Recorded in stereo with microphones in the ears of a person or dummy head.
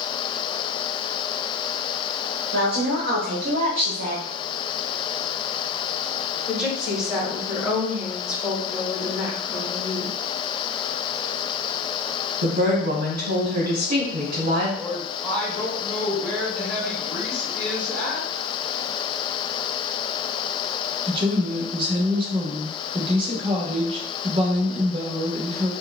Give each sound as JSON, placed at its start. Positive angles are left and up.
{"t": 2.5, "sound": "a woman speaking", "side_deg": -75, "distance_m": 1.0}
{"t": 6.5, "sound": "a woman speaking", "side_deg": -10, "distance_m": 1.5}
{"t": 12.4, "sound": "a woman speaking", "side_deg": -55, "distance_m": 0.9}
{"t": 14.8, "sound": "a woman speaking", "side_deg": -5, "distance_m": 2.0}
{"t": 21.1, "sound": "a woman speaking", "side_deg": -30, "distance_m": 1.2}